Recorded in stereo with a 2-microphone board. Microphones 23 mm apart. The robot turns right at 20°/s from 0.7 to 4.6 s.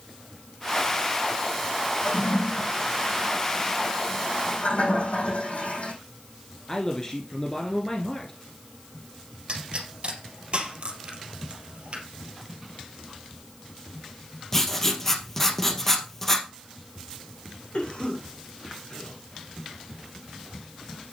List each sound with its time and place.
2.0 s a toilet flushing: 65° left (ahead or behind), 6 m; by 5.9 s 60° left (ahead or behind), 6 m
6.7 s a man speaking: 25° left (ahead or behind), 1.6 m
9.5 s a pop: 45° right (ahead or behind), 3 m
14.5 s writing: 10° left (ahead or behind), 2.5 m
17.7 s a cough: 50° left (ahead or behind), 5.5 m